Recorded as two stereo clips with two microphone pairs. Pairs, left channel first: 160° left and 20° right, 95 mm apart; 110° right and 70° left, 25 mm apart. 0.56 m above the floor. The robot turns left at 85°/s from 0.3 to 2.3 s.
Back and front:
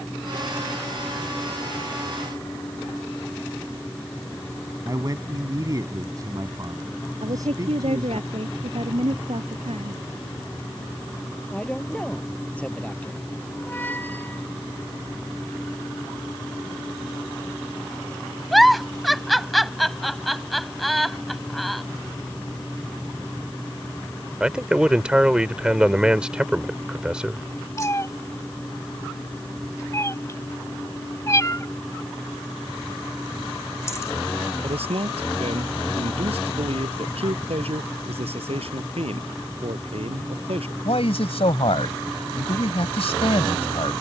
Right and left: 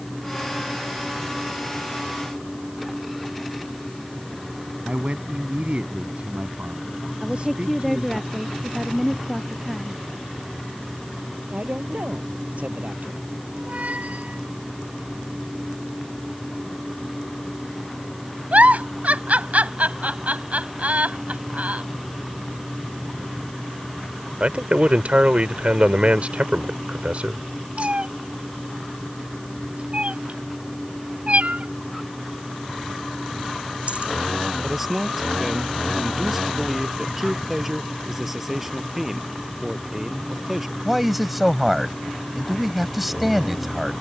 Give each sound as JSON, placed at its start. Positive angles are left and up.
{"t": 4.8, "sound": "a man speaking", "azimuth_deg": 30}
{"t": 7.2, "sound": "a woman speaking", "azimuth_deg": -15}
{"t": 11.5, "sound": "a man speaking", "azimuth_deg": 80}
{"t": 13.5, "sound": "a squeak", "azimuth_deg": 90}
{"t": 18.5, "sound": "a giggle", "azimuth_deg": 70}
{"t": 24.4, "sound": "a man speaking", "azimuth_deg": 60}
{"t": 27.8, "sound": "a cat meowing", "azimuth_deg": 100}
{"t": 34.6, "sound": "a man speaking", "azimuth_deg": -10}
{"t": 40.9, "sound": "a man speaking", "azimuth_deg": 155}